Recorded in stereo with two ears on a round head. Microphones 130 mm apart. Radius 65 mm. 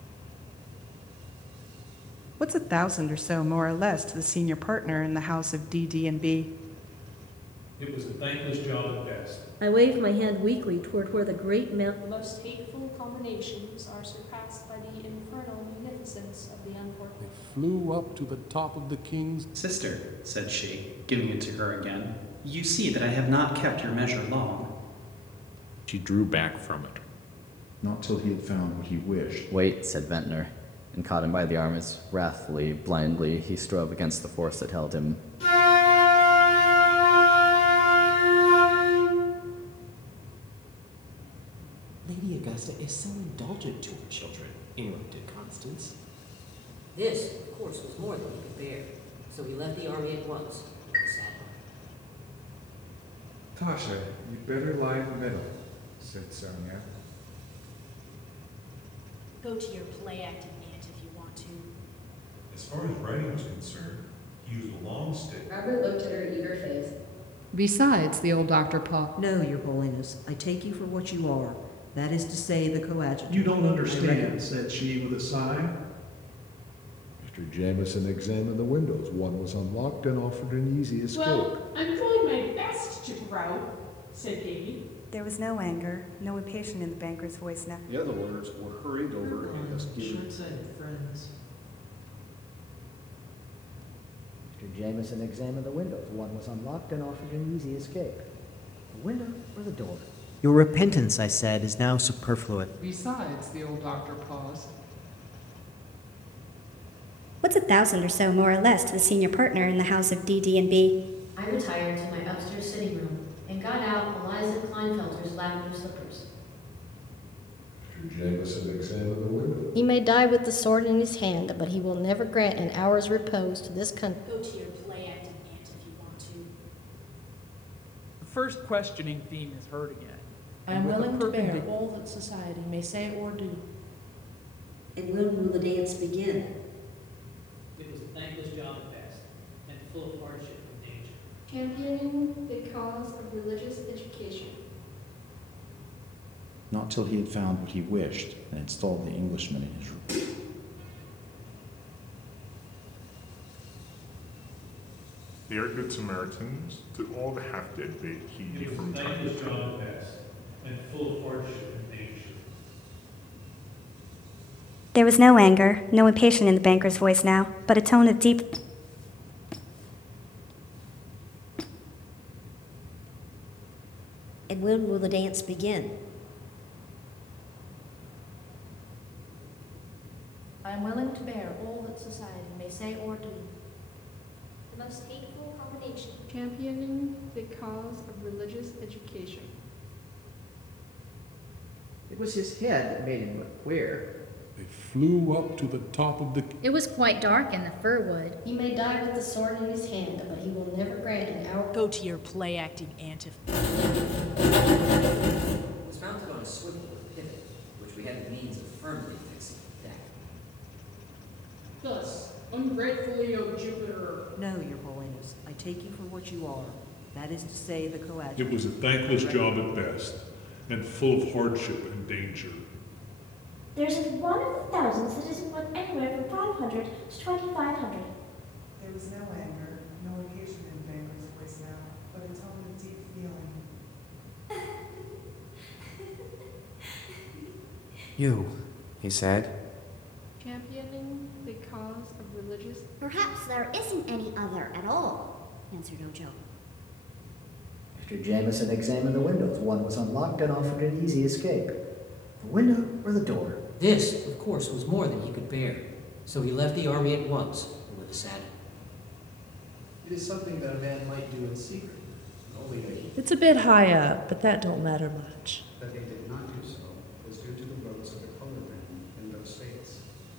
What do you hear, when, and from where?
2.4 s a woman speaking: 5° right (ahead or behind), 0.6 m
7.8 s a man speaking: 25° left (ahead or behind), 7 m
9.6 s a woman speaking: 70° right (ahead or behind), 0.8 m
12.0 s a woman speaking: 35° left (ahead or behind), 3 m
17.2 s a man speaking: 30° right (ahead or behind), 0.8 m
19.6 s a man speaking: 80° right, 2.5 m
25.9 s a man speaking: 45° left (ahead or behind), 0.9 m
27.8 s a man speaking: 70° left (ahead or behind), 1.4 m
29.5 s a man speaking: 20° right (ahead or behind), 0.5 m
35.4 s a flute: 45° left (ahead or behind), 5.5 m
42.0 s a woman speaking: 30° right (ahead or behind), 1.8 m
47.0 s a man speaking: 20° right (ahead or behind), 4 m
50.9 s a chime: 15° right (ahead or behind), 5.5 m
53.6 s a man speaking: 75° right (ahead or behind), 1.6 m
59.4 s a woman speaking: 5° left (ahead or behind), 3.5 m
62.5 s a man speaking: 5° left (ahead or behind), 8 m
65.5 s a woman speaking: 10° right (ahead or behind), 9 m
67.5 s a woman speaking: 65° right (ahead or behind), 0.7 m
69.2 s a woman speaking: 85° left, 1.0 m
73.3 s a man speaking: 65° right (ahead or behind), 2.5 m
77.2 s a man speaking: 50° left (ahead or behind), 1.1 m
81.1 s a woman speaking: 45° left (ahead or behind), 4 m
85.1 s a woman speaking: 15° left (ahead or behind), 1.3 m
87.9 s a man speaking: 35° right (ahead or behind), 2 m
89.2 s a woman speaking: 60° left (ahead or behind), 4 m
94.5 s a man speaking: centre (ahead or behind), 0.9 m
100.4 s a man speaking: 20° left (ahead or behind), 0.6 m
102.8 s a woman speaking: 5° right (ahead or behind), 2 m
107.4 s a woman speaking: 50° right (ahead or behind), 0.8 m
111.4 s a woman speaking: 10° left (ahead or behind), 9 m
117.8 s a man speaking: 25° left (ahead or behind), 8 m
119.8 s a woman speaking: 30° left (ahead or behind), 1.0 m
124.3 s a woman speaking: 35° right (ahead or behind), 4 m
128.2 s a woman speaking: 15° left (ahead or behind), 0.8 m
130.7 s a woman speaking: 50° right (ahead or behind), 1.5 m
135.0 s a woman speaking: 75° right (ahead or behind), 3 m
137.8 s a man speaking: 30° right (ahead or behind), 5 m
141.5 s a woman speaking: 35° left (ahead or behind), 6 m
146.7 s a man speaking: 45° right (ahead or behind), 1.1 m
150.1 s a snare drum: 15° right (ahead or behind), 9 m
155.5 s a man speaking: 10° left (ahead or behind), 1.4 m
158.5 s a man speaking: 15° right (ahead or behind), 8 m
164.9 s a woman speaking: 5° left (ahead or behind), 0.5 m
168.5 s a squeak: 5° left (ahead or behind), 0.7 m
174.5 s a woman speaking: 50° left (ahead or behind), 1.0 m
180.6 s a woman speaking: 10° left (ahead or behind), 3 m
184.7 s a woman speaking: 75° left (ahead or behind), 4 m
186.3 s a woman speaking: 5° right (ahead or behind), 1.1 m
192.1 s a man speaking: 60° right (ahead or behind), 1.1 m
194.6 s a man speaking: 55° right (ahead or behind), 1.0 m
196.6 s a woman speaking: 75° right (ahead or behind), 0.9 m
198.4 s a woman speaking: 35° left (ahead or behind), 3.5 m
201.7 s a woman speaking: 5° left (ahead or behind), 0.5 m
203.5 s writing: 50° left (ahead or behind), 3 m
205.8 s a man speaking: 20° right (ahead or behind), 4.5 m
211.8 s a woman speaking: 50° right (ahead or behind), 3 m
214.4 s a woman speaking: 10° left (ahead or behind), 1.5 m
218.4 s a man speaking: 50° left (ahead or behind), 1.9 m
223.8 s a woman speaking: 10° right (ahead or behind), 3 m
228.8 s a woman speaking: 25° right (ahead or behind), 7 m
234.5 s a giggle: centre (ahead or behind), 6.5 m
238.2 s a man speaking: 30° left (ahead or behind), 0.8 m
240.4 s a woman speaking: 10° left (ahead or behind), 1.8 m
243.0 s a woman speaking: 55° right (ahead or behind), 1.5 m
247.9 s a man speaking: 20° right (ahead or behind), 2.5 m
253.8 s a man speaking: 25° left (ahead or behind), 2.5 m
260.0 s a man speaking: 30° right (ahead or behind), 4 m
263.2 s a woman speaking: 55° right (ahead or behind), 0.7 m
265.8 s a man speaking: 10° left (ahead or behind), 5.5 m